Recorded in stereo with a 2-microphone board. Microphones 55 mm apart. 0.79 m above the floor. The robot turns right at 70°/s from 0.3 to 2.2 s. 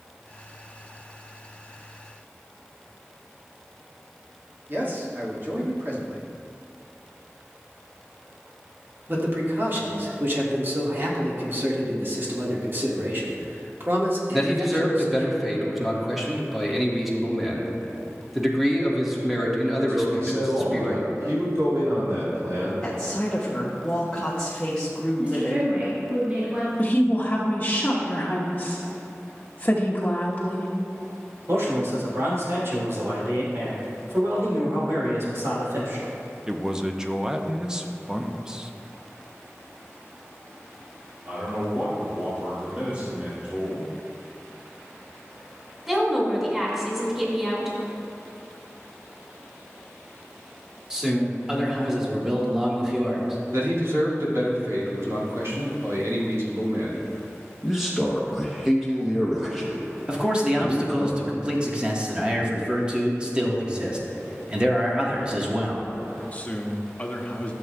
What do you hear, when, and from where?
4.7 s a man speaking: 45° right (ahead or behind), 1.7 m
9.1 s a man speaking: 45° right (ahead or behind), 1.4 m
14.3 s a man speaking: centre (ahead or behind), 1.3 m
19.9 s a man speaking: 80° right, 3 m
22.8 s a woman speaking: 20° left (ahead or behind), 0.9 m
25.2 s a woman speaking: 30° right (ahead or behind), 2 m
26.8 s a woman speaking: 30° left (ahead or behind), 1.0 m
31.5 s a man speaking: 60° right (ahead or behind), 3 m
36.5 s a man speaking: 15° right (ahead or behind), 0.6 m
41.2 s a man speaking: 25° right (ahead or behind), 2.5 m
45.9 s a woman speaking: 10° right (ahead or behind), 2 m
50.9 s a man speaking: 15° right (ahead or behind), 1.7 m
53.5 s a man speaking: 60° right (ahead or behind), 2.0 m
57.6 s a man speaking: 5° right (ahead or behind), 0.9 m
60.1 s a man speaking: 20° right (ahead or behind), 1.1 m
66.3 s a man speaking: 25° left (ahead or behind), 0.9 m